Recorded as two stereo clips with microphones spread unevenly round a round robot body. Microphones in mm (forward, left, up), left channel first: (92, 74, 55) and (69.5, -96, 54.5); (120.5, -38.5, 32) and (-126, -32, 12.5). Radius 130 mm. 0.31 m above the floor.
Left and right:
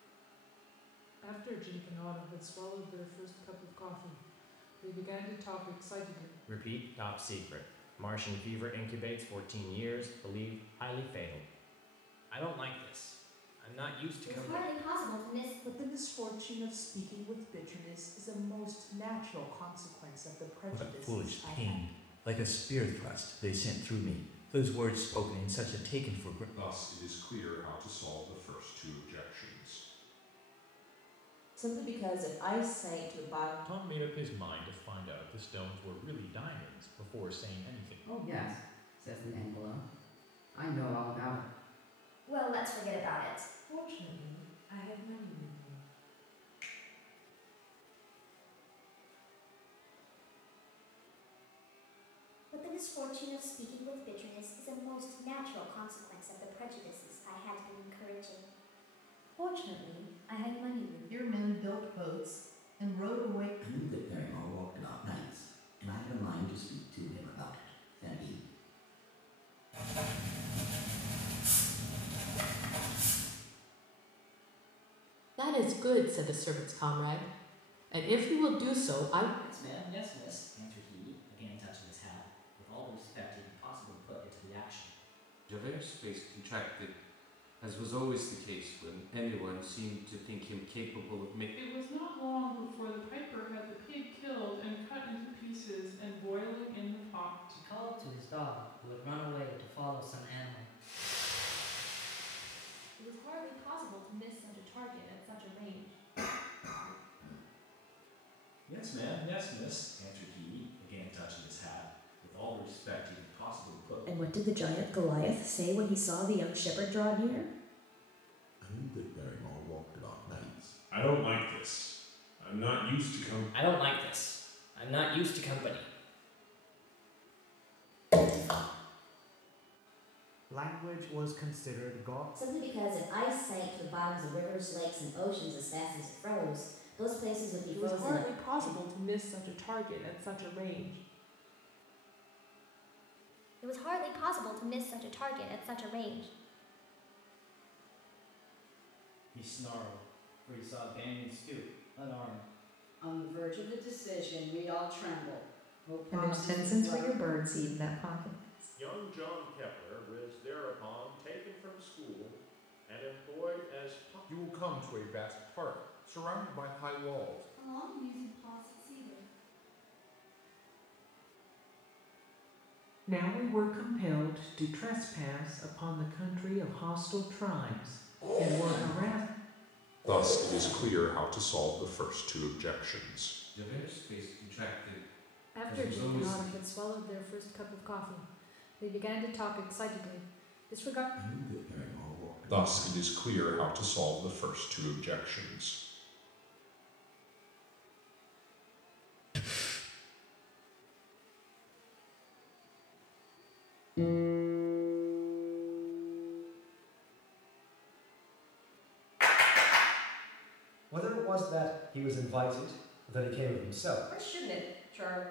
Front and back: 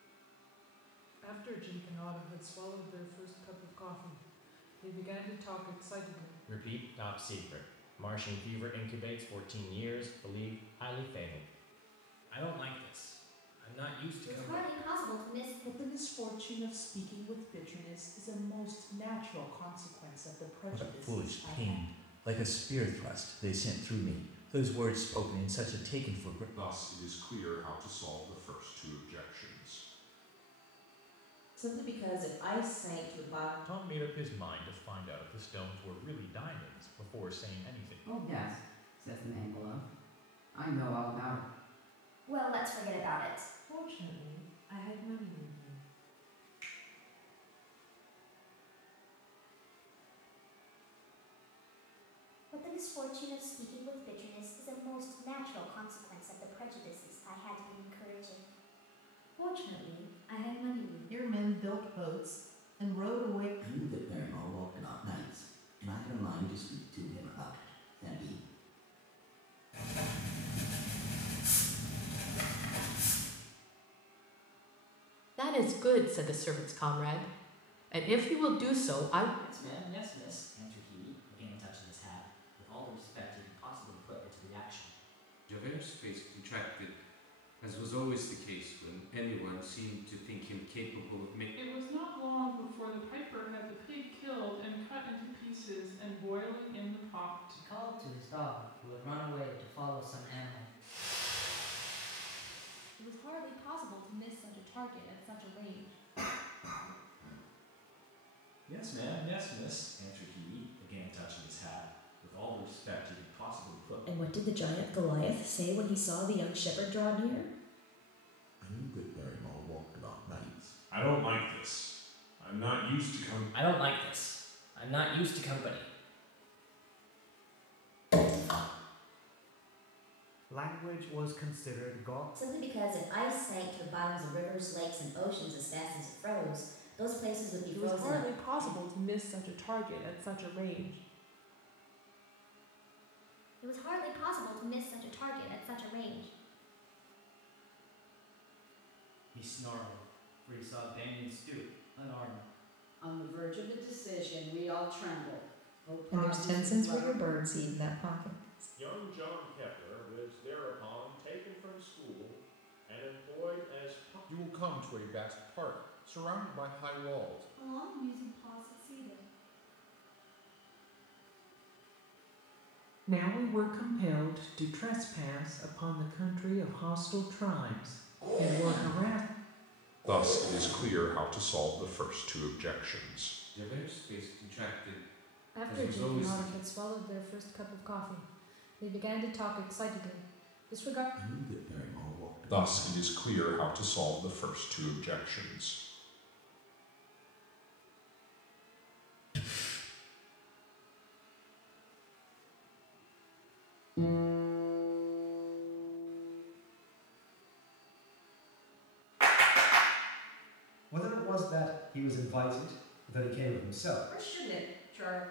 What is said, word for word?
After Jake and Autumn had swallowed their first cup of coffee, they began to talk excitedly. Repeat, top secret. Martian fever incubates fourteen years, believed highly fatal. I don't like this. I'm not used to It's COVID. Highly possible to miss. But the misfortune of speaking with bitterness is a most natural consequence of the prejudice. What a foolish pain. Like a spear thrust they sent through me, those words spoken in such a taken for granted. Thus it is clear how to solve the first two objections. Simply because if ice sank to the bottom... Tom made up his mind to find out if the stones were really diamonds before saying anything. Oh yes, says Angelo. I know all about it. Well, let's forget about it. Fortunately, I have money with me. But the misfortune of speaking with bitterness is a most natural consequence of the prejudices I had been encouraging. Fortunately, I had money with me. Your men built boats and rowed away. I knew that Barrymore walked about nights, and I had a mind to speak to him about it. That he... That is good, said the servant's comrade. And if you will do so, I... Yes, ma'am, yes, miss, answered he, again touching his hat, with all the respect he could possibly put into the action. Javert's face contracted, as was always the case when anyone seemed to think him capable of making... It was not long before the piper had the pig killed and cut into pieces and boiling in the pot. He called to his dog, who had run away to follow some animal. It was hardly possible to miss such a target at such a range. Yes, ma'am, yes, miss, answered he, again touching his hat, with all the respect he could possibly put. And what did the giant Goliath say when he saw the young shepherd draw near? I knew that Barrymore walked about nights. I don't like this. I'm not used to com- I don't like this. I'm not used to company. Language was considered God. Simply because if ice sank to the bottoms of rivers, lakes, and oceans as fast as it froze, those places would be frozen. It was hardly possible to miss such a target at such a range. It was hardly possible to miss such a target at such a range. He snarled, for he saw Banyan stoop, unarmed. On the verge of the decision, we all trembled. Oh, and there's ten cents for your birdseed in that pocket. Young John Kepler was thereupon taken from school and employed as... You will come to a vast park, surrounded by high walls. Along using Plaza Cedar. Now we were compelled to trespass upon the country of hostile tribes, and were harassed. Thus it is clear how to solve the first two objections. Javert's face contracted. After Jake and Autumn had swallowed their first cup of coffee, they began to talk excitedly. Disregard. Thus, it is clear how to solve the first two objections. Whether it was that he was invited, or that he came of himself. Or shouldn't it, Charlie?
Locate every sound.
1.2 s a woman speaking: 75° left, 1.1 m
6.5 s a man speaking: 40° left, 1.0 m
12.3 s a man speaking: straight ahead, 1.3 m
14.2 s a woman speaking: 125° left, 3.5 m
15.6 s a woman speaking: 45° right, 1.6 m
20.7 s a man speaking: 135° left, 0.9 m
26.6 s a man speaking: 105° left, 3 m
31.6 s a woman speaking: 20° left, 1.6 m
33.6 s a man speaking: 75° right, 1.1 m
38.0 s a man speaking: 100° left, 3.5 m
42.3 s a woman speaking: 115° left, 2.5 m
43.7 s a woman speaking: 95° left, 2.5 m
46.6 s a finger snap: 100° left, 3 m
52.5 s a woman speaking: 75° left, 2.0 m
59.4 s a woman speaking: 25° right, 2 m
61.1 s a woman speaking: 130° right, 1.9 m
63.6 s a man speaking: 105° left, 3.5 m
69.7 s writing: 50° right, 1.4 m
75.4 s a woman speaking: 95° right, 1.0 m
79.4 s a man speaking: 90° left, 3.5 m
85.5 s a man speaking: 40° right, 2.5 m
91.6 s a woman speaking: 115° left, 3 m
97.5 s a man speaking: 70° left, 2.5 m
100.8 s a splash: 85° left, 3 m
103.0 s a woman speaking: 80° right, 1.7 m
106.2 s a cough: 85° left, 3 m
108.7 s a man speaking: 125° left, 4 m
114.1 s a woman speaking: 40° right, 0.9 m
118.6 s a man speaking: 120° left, 1.0 m
120.9 s a man speaking: 105° left, 1.9 m
123.5 s a man speaking: 65° left, 1.4 m
128.1 s dripping: 10° left, 1.9 m
130.5 s a man speaking: 80° right, 0.9 m
132.3 s a woman speaking: 160° right, 1.7 m
137.7 s a woman speaking: 135° right, 0.9 m
143.6 s a woman speaking: 5° right, 1.4 m
149.3 s a man speaking: 145° left, 1.7 m
153.0 s a woman speaking: 95° left, 3.5 m
156.1 s a woman speaking: 165° right, 1.0 m
158.8 s a man speaking: 175° left, 1.3 m
164.3 s a man speaking: 145° left, 1.0 m
167.6 s a woman speaking: 140° left, 3 m
173.1 s a woman speaking: 165° right, 1.0 m
178.2 s a zipper: 120° left, 1.8 m
180.1 s a man speaking: 110° left, 0.9 m
183.6 s a man speaking: 110° left, 3 m
185.6 s a woman speaking: 140° left, 0.9 m
191.1 s a man speaking: 115° right, 2 m
192.5 s a man speaking: 65° right, 1.2 m
199.3 s breathing: 5° right, 0.8 m
204.0 s a guitar: 75° left, 2 m
209.2 s a clap: 100° left, 3.5 m
210.9 s a man speaking: 50° right, 2.0 m
214.1 s a woman speaking: 20° right, 2 m